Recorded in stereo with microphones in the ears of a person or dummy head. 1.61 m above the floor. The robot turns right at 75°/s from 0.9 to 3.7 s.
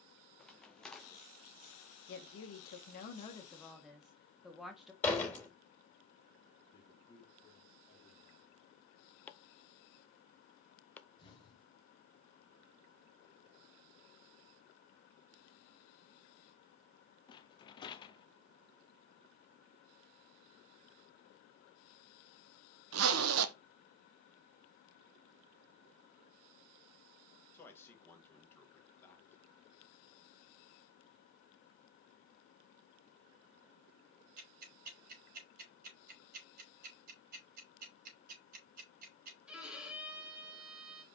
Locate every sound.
0.4 s a crack: 5° left (ahead or behind), 0.9 m; by 1.2 s 10° right (ahead or behind), 0.9 m
2.1 s a woman speaking: 55° left, 1.4 m; by 4.9 s straight behind, 1.4 m
5.0 s a door slam: 5° left (ahead or behind), 3.5 m
6.7 s a man speaking: 20° left (ahead or behind), 2 m
9.3 s chopping: 5° left (ahead or behind), 0.7 m
11.2 s an explosion: 25° left (ahead or behind), 3 m
17.3 s a rattle: 30° left (ahead or behind), 0.6 m
22.9 s a zipper: 75° right (ahead or behind), 0.9 m
27.5 s a man speaking: 10° left (ahead or behind), 2 m
34.4 s ticking: 50° right (ahead or behind), 3.5 m
39.5 s a violin: 5° right (ahead or behind), 2 m